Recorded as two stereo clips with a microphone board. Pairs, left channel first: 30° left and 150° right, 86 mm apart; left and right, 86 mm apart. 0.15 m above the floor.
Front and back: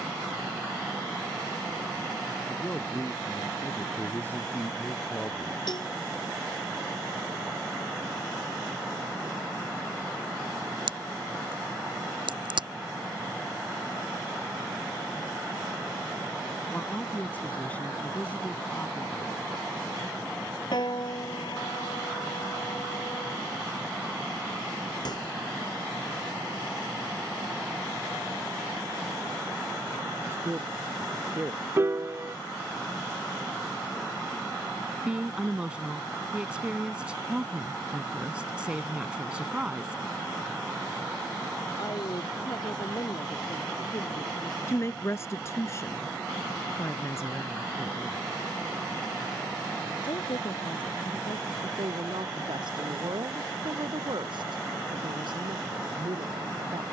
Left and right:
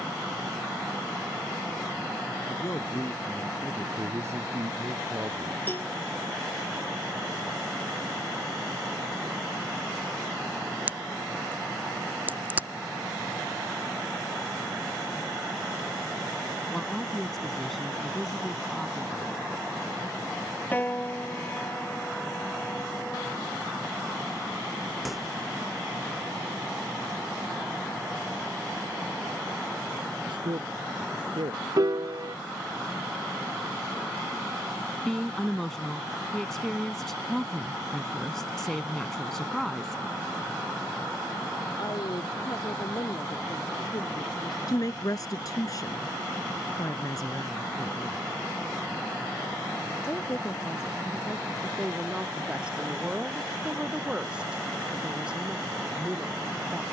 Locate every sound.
2.5 s a man speaking: 95° left; by 3.9 s 20° left
4.0 s a man speaking: 35° right
5.7 s a cowbell: 25° left
10.9 s a crack: 160° right
16.7 s a woman speaking: 5° left
20.7 s a piano: 25° left
25.1 s a microwave: 5° right
30.2 s a man speaking: 90° right
31.8 s a piano: 100° right
35.0 s a woman speaking: 165° left
41.8 s a woman speaking: 60° left
44.7 s a woman speaking: 75° left
50.0 s a woman speaking: 30° left
51.6 s a woman speaking: 170° right